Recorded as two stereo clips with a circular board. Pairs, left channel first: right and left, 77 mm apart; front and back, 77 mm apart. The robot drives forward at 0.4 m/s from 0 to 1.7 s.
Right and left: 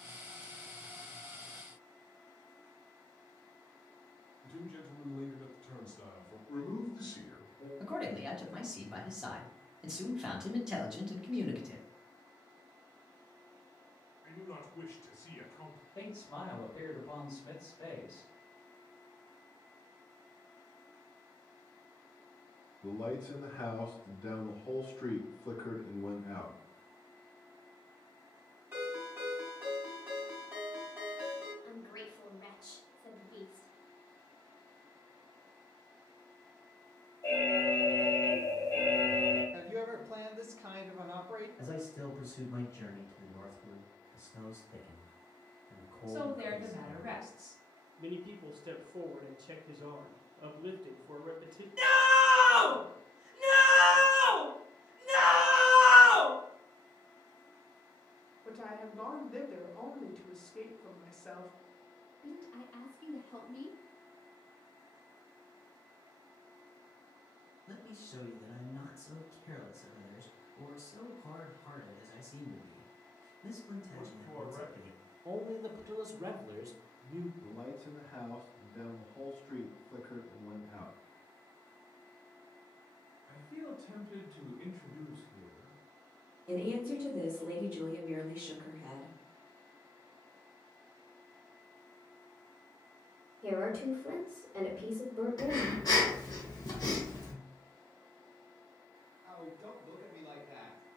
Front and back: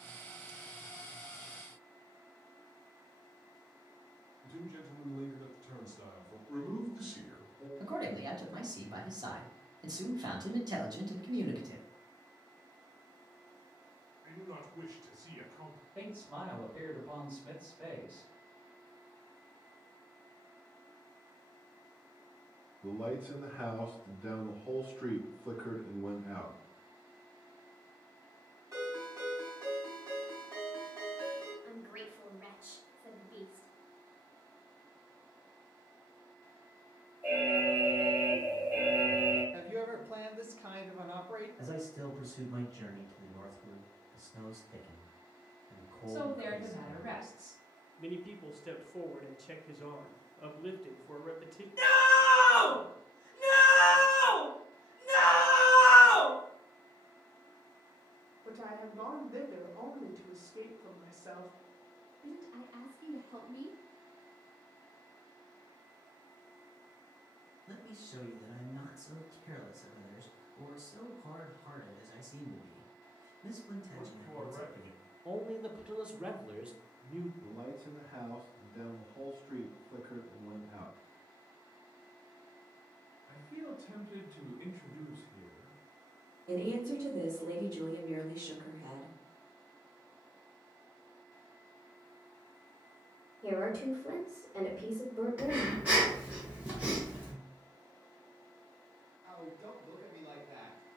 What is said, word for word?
The two gentlemen lingered at the turnstile for... Remove the seer. Accordingly, I took my seat by his side, and soon found him intelligent and communicative. I do not wish to see a comp... A faint smile appeared upon Smith's face. The lights in the house and down the whole street flickered and went out. Ungrateful wretch, said the beast. Have you ever planned this kind of an operation? As I still pursued my journey to the northward, the snows thickened, and the cold... So there the matter rests. Many people stepped forward and checked his arm, uplifted for a repetition. No! No! No! But I have gone thither only to escape from myself. Didn't I ask you to help me? Let me show you that I'm not so careless of others, or so hard-hearted as I seem to be. Miss Plantagenet, only the pitiless revelers knew. The lights in the house and down the whole street flickered and went out. I feel tempted to introduce here. In answer to this, Lady Julia merely shook her head. Here are two flints and a piece of burnt wood. Oh, don't look at me like that.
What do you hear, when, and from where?
4.4 s a man speaking: 165° right, 1.2 m
6.5 s a man speaking: 95° right, 1.1 m
7.8 s a man speaking: 170° left, 0.8 m
14.2 s a man speaking: 140° right, 0.9 m
15.9 s a man speaking: 115° right, 1.3 m
22.8 s a man speaking: 110° right, 1.3 m
28.7 s a ringtone: 140° left, 1.6 m
31.6 s a woman speaking: 115° right, 1.1 m
37.2 s an alarm: 115° right, 0.9 m
39.5 s a woman speaking: 130° left, 0.5 m
41.6 s a man speaking: 140° right, 1.5 m
46.1 s a woman speaking: 140° left, 1.5 m
48.0 s a man speaking: 90° left, 0.6 m
51.8 s a scream: 30° left, 0.7 m
58.5 s a woman speaking: 170° right, 0.7 m
62.2 s a woman speaking: 165° right, 1.5 m
67.7 s a man speaking: 140° right, 1.8 m
73.9 s a man speaking: 150° right, 1.7 m
75.2 s a man speaking: 110° left, 0.5 m
77.4 s a man speaking: 160° right, 1.5 m
83.3 s a man speaking: 175° right, 1.2 m
86.5 s a woman speaking: 145° left, 1.0 m
93.4 s a woman speaking: 135° left, 1.4 m
95.4 s breathing: 110° right, 0.8 m
99.2 s a man speaking: 140° left, 1.6 m